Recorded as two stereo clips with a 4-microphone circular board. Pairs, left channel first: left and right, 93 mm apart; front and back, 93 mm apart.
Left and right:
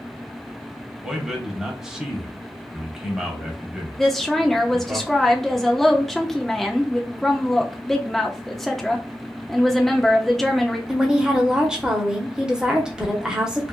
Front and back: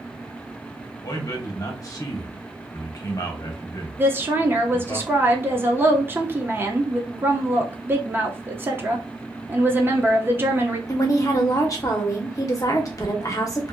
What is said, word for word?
Oinba did not see him when he came out after dinner. This Shriner was described as a low, chunky man with rum look, big mouth, et cetera, and was a member of the German... Re- and when he had a large following, he desired to put up a house of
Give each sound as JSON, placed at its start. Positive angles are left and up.
{"t": 1.0, "sound": "a man speaking", "azimuth_deg": -10, "distance_m": 1.0}
{"t": 4.0, "sound": "a woman speaking", "azimuth_deg": 175, "distance_m": 0.6}
{"t": 10.9, "sound": "a woman speaking", "azimuth_deg": -15, "distance_m": 0.8}